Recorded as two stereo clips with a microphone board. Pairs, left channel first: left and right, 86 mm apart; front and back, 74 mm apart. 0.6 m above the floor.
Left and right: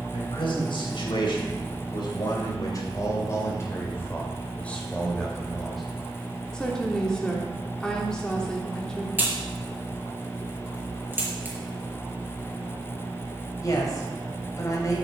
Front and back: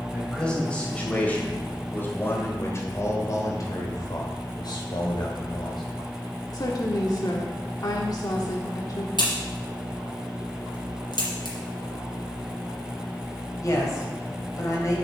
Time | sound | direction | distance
0.1 | a man speaking | 80° left | 3.5 m
6.5 | a woman speaking | 10° left | 1.1 m
9.2 | a crack | 20° right | 3.5 m
13.6 | a woman speaking | 40° left | 3.5 m